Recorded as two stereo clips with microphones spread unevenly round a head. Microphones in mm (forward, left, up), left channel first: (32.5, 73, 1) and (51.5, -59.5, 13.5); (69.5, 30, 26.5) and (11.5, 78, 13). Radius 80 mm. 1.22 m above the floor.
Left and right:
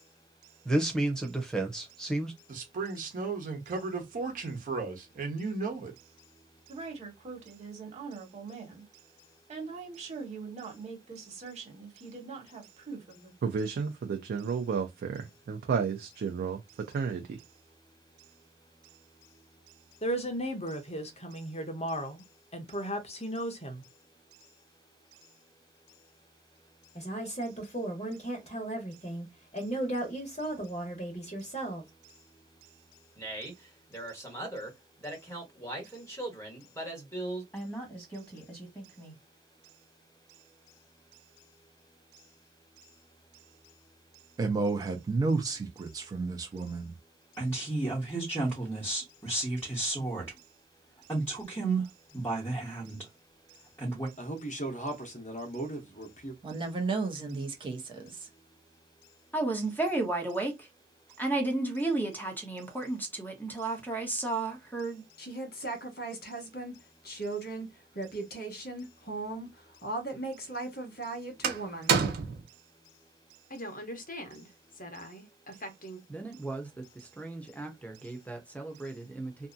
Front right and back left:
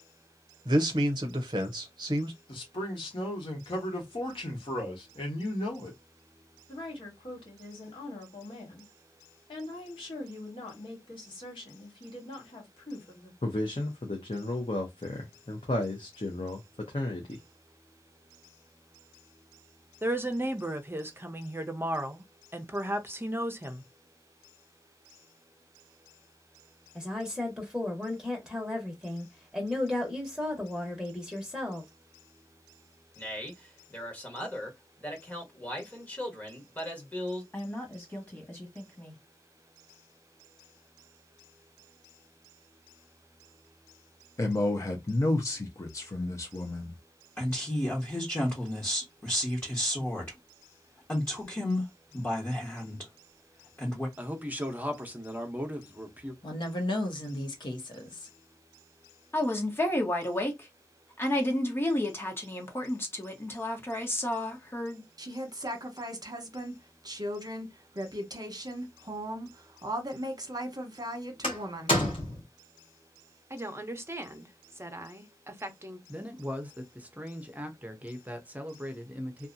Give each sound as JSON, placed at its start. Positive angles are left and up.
{"t": 0.7, "sound": "a man speaking", "azimuth_deg": -175, "distance_m": 0.5}
{"t": 2.5, "sound": "a man speaking", "azimuth_deg": -55, "distance_m": 1.3}
{"t": 6.7, "sound": "a woman speaking", "azimuth_deg": -45, "distance_m": 1.5}
{"t": 13.4, "sound": "a man speaking", "azimuth_deg": -75, "distance_m": 0.6}
{"t": 20.0, "sound": "a woman speaking", "azimuth_deg": 100, "distance_m": 0.6}
{"t": 26.9, "sound": "a woman speaking", "azimuth_deg": 55, "distance_m": 1.1}
{"t": 33.1, "sound": "a man speaking", "azimuth_deg": 25, "distance_m": 1.4}
{"t": 37.5, "sound": "a woman speaking", "azimuth_deg": 25, "distance_m": 1.7}
{"t": 44.4, "sound": "a man speaking", "azimuth_deg": -35, "distance_m": 0.6}
{"t": 47.4, "sound": "a woman speaking", "azimuth_deg": 25, "distance_m": 1.3}
{"t": 54.2, "sound": "a man speaking", "azimuth_deg": 75, "distance_m": 0.9}
{"t": 56.4, "sound": "a woman speaking", "azimuth_deg": -30, "distance_m": 1.0}
{"t": 59.3, "sound": "a woman speaking", "azimuth_deg": 20, "distance_m": 1.1}
{"t": 65.2, "sound": "a woman speaking", "azimuth_deg": 110, "distance_m": 1.0}
{"t": 71.4, "sound": "a door slam", "azimuth_deg": -80, "distance_m": 0.9}
{"t": 73.5, "sound": "a woman speaking", "azimuth_deg": 90, "distance_m": 0.8}
{"t": 76.1, "sound": "a man speaking", "azimuth_deg": 155, "distance_m": 0.6}